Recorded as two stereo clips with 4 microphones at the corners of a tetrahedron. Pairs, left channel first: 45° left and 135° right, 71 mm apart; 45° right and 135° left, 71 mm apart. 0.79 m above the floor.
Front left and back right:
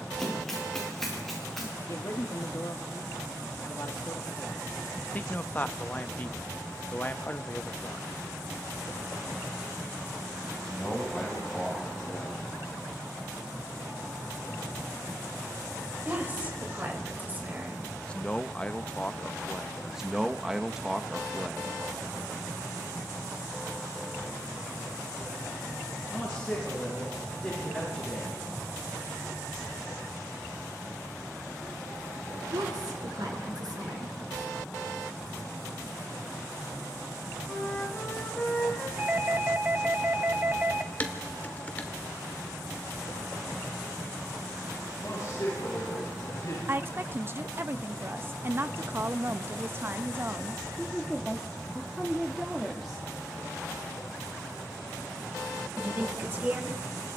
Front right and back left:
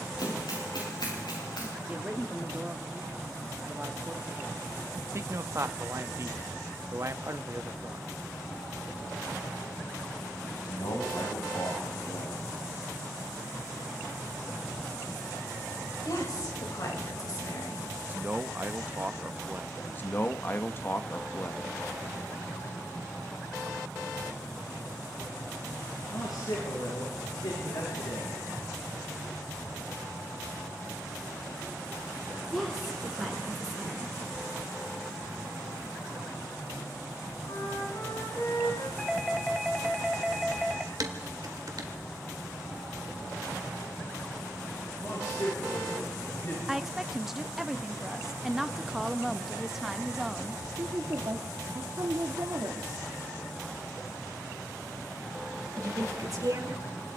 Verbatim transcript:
Get ready from the door. Speaking of that Hawaiian beach, Hawaiian part of the river floor. No, yes, the quiet Princess Mary. No idle talk or play. No idle talk or play. I'm sick a little. Getting better today. Yes, the quiet Princess Mary. I expect him to do everything for us, and not to call a moment of his time his own. You can think of some of your daughters. Do you think it's here?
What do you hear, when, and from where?
0.2 s running footsteps: 35° right, 8.5 m; by 1.7 s 45° right, 8.5 m
1.9 s a man speaking: 75° left, 1.9 m
5.1 s a man speaking: 105° left, 0.6 m
10.4 s a man speaking: 35° right, 4.5 m
16.0 s a woman speaking: 70° right, 4 m
17.9 s a man speaking: 105° left, 0.5 m
19.8 s a man speaking: 55° right, 0.9 m
26.1 s a man speaking: 30° right, 9.5 m
32.5 s a woman speaking: 135° right, 8 m
37.4 s a flute: 30° right, 6.5 m
39.0 s a doorbell: 125° right, 1.0 m
41.0 s dishes clattering: 110° left, 1.7 m
45.0 s a man speaking: 5° left, 9.5 m
46.7 s a woman speaking: 145° right, 0.7 m
50.8 s a woman speaking: 140° left, 1.5 m
55.8 s a woman speaking: 170° left, 7 m